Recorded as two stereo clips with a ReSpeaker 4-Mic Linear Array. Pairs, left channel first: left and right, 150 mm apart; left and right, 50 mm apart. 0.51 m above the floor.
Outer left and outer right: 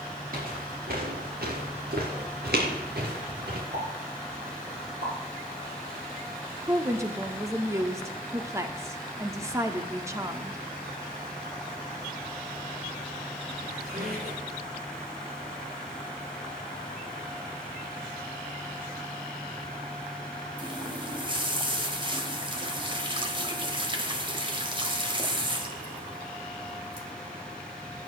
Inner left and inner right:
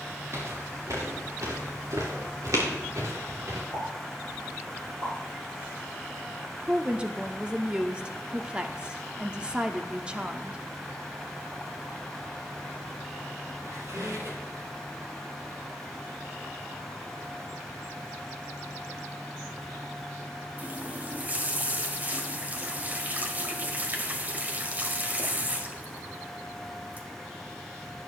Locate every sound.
0.3 s footsteps: 65° right (ahead or behind), 4 m; by 3.6 s 80° right, 3.5 m
3.7 s a pop: 70° right (ahead or behind), 3.5 m
6.7 s a woman speaking: 20° right (ahead or behind), 0.9 m
13.6 s a squeak: 75° right (ahead or behind), 5.5 m
20.6 s a running tap: 30° right (ahead or behind), 1.5 m